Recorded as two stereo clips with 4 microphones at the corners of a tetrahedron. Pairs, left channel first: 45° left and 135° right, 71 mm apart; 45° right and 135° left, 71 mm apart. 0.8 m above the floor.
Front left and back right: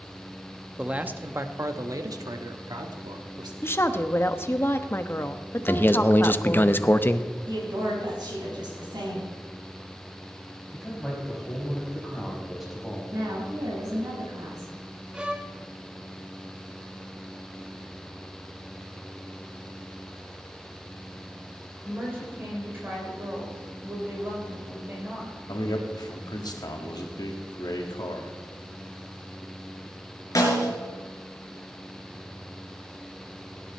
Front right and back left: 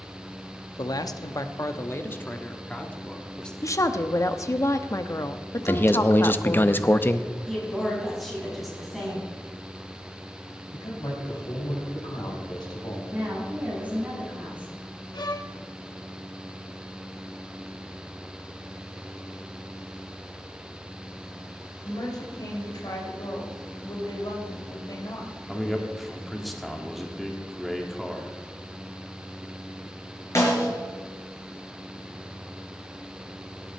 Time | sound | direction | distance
0.8 | a man speaking | 60° right | 0.8 m
3.6 | a woman speaking | 5° right | 0.8 m
5.7 | a man speaking | straight ahead | 0.6 m
7.5 | a woman speaking | 135° right | 6 m
10.7 | a man speaking | 45° right | 4.5 m
13.1 | a woman speaking | 160° right | 7.5 m
15.1 | a violin | 60° right | 0.7 m
21.8 | a woman speaking | 75° right | 3.5 m
25.5 | a man speaking | 45° left | 1.9 m
30.4 | a snare drum | 5° left | 4 m